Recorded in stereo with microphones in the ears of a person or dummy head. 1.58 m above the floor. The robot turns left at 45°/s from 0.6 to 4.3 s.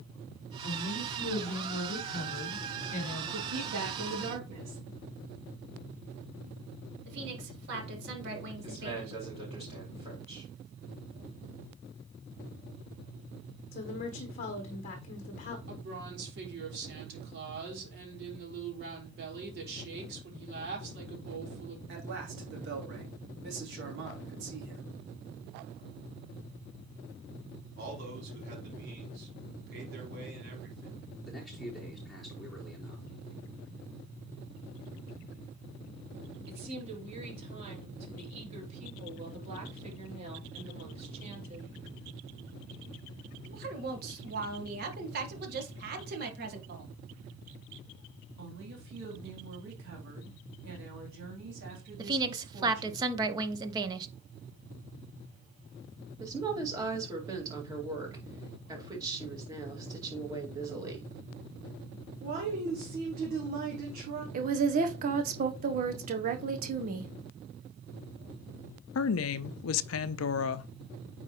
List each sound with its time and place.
0.6 s a woman speaking: 145° left, 2.5 m; by 3.2 s 30° left, 2.5 m
3.3 s a woman speaking: 95° right, 2 m; by 4.8 s 135° right, 2 m
7.0 s a woman speaking: 65° right (ahead or behind), 3.5 m
8.6 s a man speaking: 25° right (ahead or behind), 4.5 m
13.7 s a woman speaking: 45° left (ahead or behind), 1.1 m
15.7 s a woman speaking: 65° right (ahead or behind), 3.5 m
21.9 s a man speaking: 65° right (ahead or behind), 2.5 m
27.8 s a man speaking: 65° right (ahead or behind), 4 m
31.2 s a man speaking: centre (ahead or behind), 3.5 m
36.5 s a woman speaking: 40° right (ahead or behind), 3 m
43.5 s a woman speaking: 55° right (ahead or behind), 1.6 m
48.4 s a woman speaking: 65° right (ahead or behind), 3 m
52.0 s a woman speaking: 25° right (ahead or behind), 0.9 m
56.2 s a woman speaking: 20° right (ahead or behind), 2 m
62.2 s a woman speaking: 45° right (ahead or behind), 1.6 m
64.3 s a woman speaking: 45° right (ahead or behind), 0.8 m
69.0 s a woman speaking: 75° left (ahead or behind), 0.5 m